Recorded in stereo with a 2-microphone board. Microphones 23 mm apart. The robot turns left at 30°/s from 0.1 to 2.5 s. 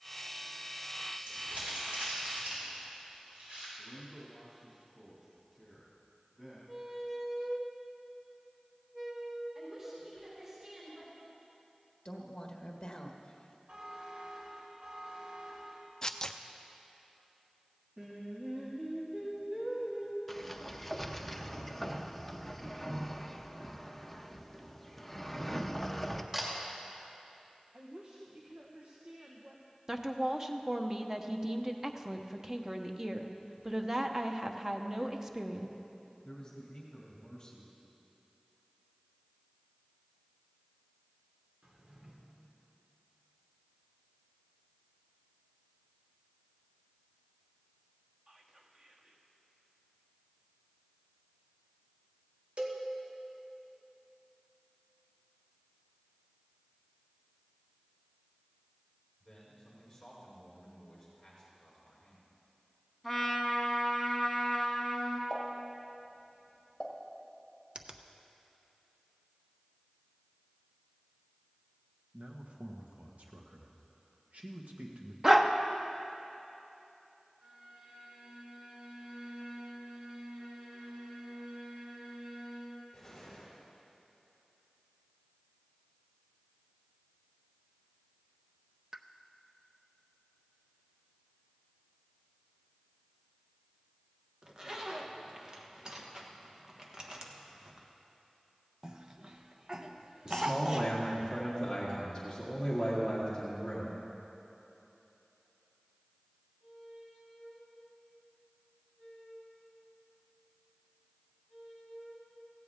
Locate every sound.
1.3 s crumpling: 50° right (ahead or behind), 5 m; by 3.7 s 85° right, 5 m
3.8 s a man speaking: 10° right (ahead or behind), 2.5 m
6.7 s a squeak: 20° right (ahead or behind), 1.5 m
9.6 s a woman speaking: 20° right (ahead or behind), 3.5 m
12.1 s a woman speaking: 35° left (ahead or behind), 1.5 m
13.7 s a buzzer: 55° right (ahead or behind), 3 m
16.0 s tearing paper: 25° left (ahead or behind), 0.6 m
18.0 s singing: 40° right (ahead or behind), 2.0 m
20.3 s a sliding door: 10° left (ahead or behind), 0.6 m
26.3 s a camera shutter: 15° right (ahead or behind), 2.5 m
27.7 s a woman speaking: 75° right (ahead or behind), 1.2 m
29.9 s a woman speaking: 20° right (ahead or behind), 0.9 m
36.2 s a man speaking: 30° left (ahead or behind), 2.5 m
41.6 s a drawer: 60° right (ahead or behind), 2.5 m
48.3 s whispering: 35° right (ahead or behind), 1.7 m
52.6 s a cowbell: 70° right (ahead or behind), 1.7 m
59.2 s a man speaking: centre (ahead or behind), 5.5 m
63.0 s a trumpet: 5° right (ahead or behind), 2 m
65.3 s a pop: 35° left (ahead or behind), 1.8 m
67.8 s a finger snap: 40° right (ahead or behind), 0.7 m
72.1 s a man speaking: 75° right (ahead or behind), 1.5 m
75.2 s a dog barking: 15° right (ahead or behind), 0.7 m
77.4 s a violin: 60° right (ahead or behind), 3 m
82.9 s an explosion: 5° left (ahead or behind), 5.5 m
88.9 s a pop: 25° right (ahead or behind), 0.6 m
94.4 s a zipper: 35° right (ahead or behind), 1.2 m
98.8 s a cough: 35° right (ahead or behind), 1.0 m
100.2 s a man speaking: 10° left (ahead or behind), 2 m
106.6 s a squeak: 40° right (ahead or behind), 6 m